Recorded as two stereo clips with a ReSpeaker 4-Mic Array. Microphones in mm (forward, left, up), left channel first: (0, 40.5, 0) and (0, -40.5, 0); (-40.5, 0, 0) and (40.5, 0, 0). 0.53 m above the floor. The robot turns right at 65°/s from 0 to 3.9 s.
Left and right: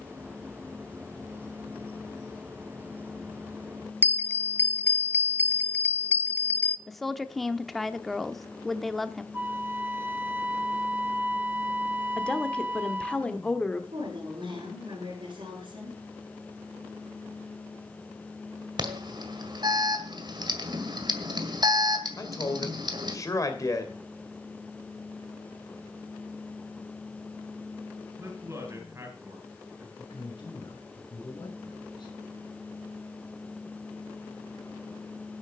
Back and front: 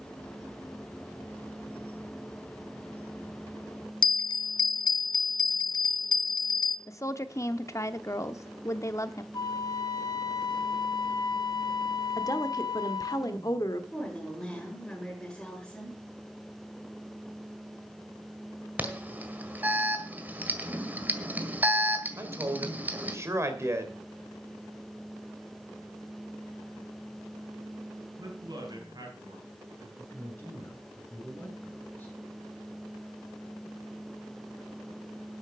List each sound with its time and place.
4.0 s a bell: 155° left, 0.9 m
6.9 s a woman speaking: 175° left, 0.8 m
9.3 s a flute: 155° right, 1.6 m
12.2 s a woman speaking: 165° left, 1.1 m
13.9 s a woman speaking: 105° right, 6 m
18.8 s an alarm: 70° right, 1.7 m
22.2 s a man speaking: 50° left, 2.5 m
28.2 s a man speaking: 30° right, 6.5 m
30.0 s a man speaking: 115° left, 5 m